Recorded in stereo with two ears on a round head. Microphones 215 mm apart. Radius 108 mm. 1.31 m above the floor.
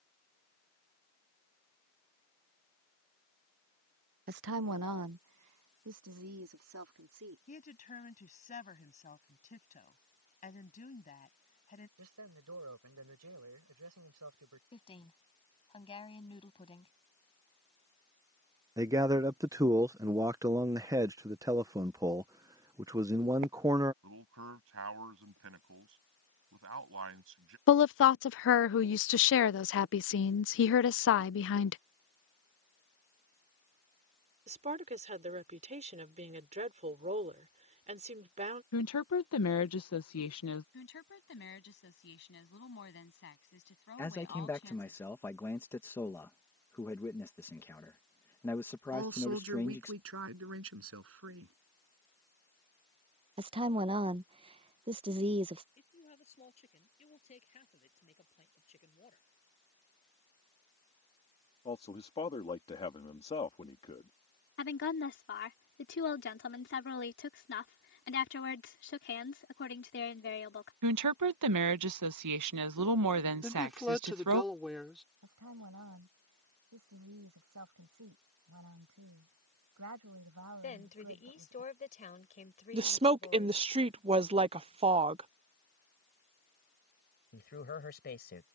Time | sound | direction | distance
4.3 | a woman speaking | 40° right (ahead or behind) | ?
7.5 | a woman speaking | 35° left (ahead or behind) | ?
12.0 | a man speaking | 75° right (ahead or behind) | ?
14.7 | a woman speaking | 25° left (ahead or behind) | ?
18.8 | a man speaking | 15° right (ahead or behind) | ?
24.0 | a man speaking | 60° right (ahead or behind) | ?
27.7 | a woman speaking | 55° left (ahead or behind) | ?
34.5 | a woman speaking | 30° right (ahead or behind) | ?
38.7 | a woman speaking | 65° left (ahead or behind) | ?
40.7 | a woman speaking | 50° left (ahead or behind) | ?
44.0 | a man speaking | 10° left (ahead or behind) | ?
48.9 | a man speaking | 60° right (ahead or behind) | ?
53.4 | a woman speaking | 25° right (ahead or behind) | ?
55.8 | a man speaking | 30° left (ahead or behind) | ?
61.6 | a man speaking | 25° left (ahead or behind) | ?
64.6 | a woman speaking | 50° left (ahead or behind) | ?
70.8 | a woman speaking | 85° right | ?
73.4 | a woman speaking | 5° right (ahead or behind) | ?
75.2 | a woman speaking | 75° right (ahead or behind) | ?
80.6 | a woman speaking | 35° left (ahead or behind) | ?
82.7 | a woman speaking | 25° right (ahead or behind) | ?
87.3 | a man speaking | 45° left (ahead or behind) | ?